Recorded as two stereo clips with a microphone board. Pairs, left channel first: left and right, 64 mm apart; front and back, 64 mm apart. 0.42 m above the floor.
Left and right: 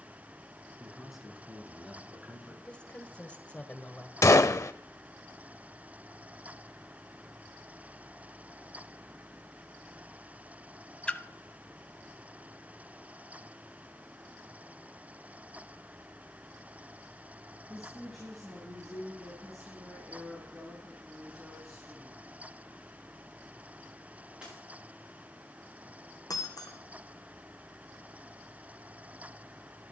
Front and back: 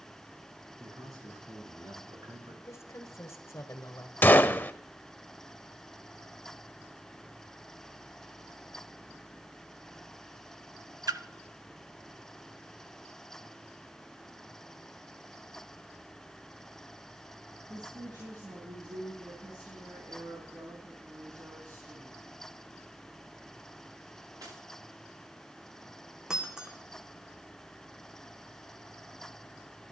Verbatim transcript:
This consists of an electric Researchers have resumed their customer-era relic at the resort suite.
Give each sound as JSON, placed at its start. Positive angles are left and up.
{"t": 0.8, "sound": "a man speaking", "azimuth_deg": -175, "distance_m": 5.5}
{"t": 2.6, "sound": "a woman speaking", "azimuth_deg": 25, "distance_m": 1.6}
{"t": 4.2, "sound": "a gunshot", "azimuth_deg": 60, "distance_m": 0.5}
{"t": 11.1, "sound": "a splash", "azimuth_deg": 165, "distance_m": 0.5}
{"t": 17.7, "sound": "a woman speaking", "azimuth_deg": 180, "distance_m": 3.5}
{"t": 24.4, "sound": "a dropped coin", "azimuth_deg": -165, "distance_m": 8.5}
{"t": 26.3, "sound": "breaking glass", "azimuth_deg": 100, "distance_m": 1.6}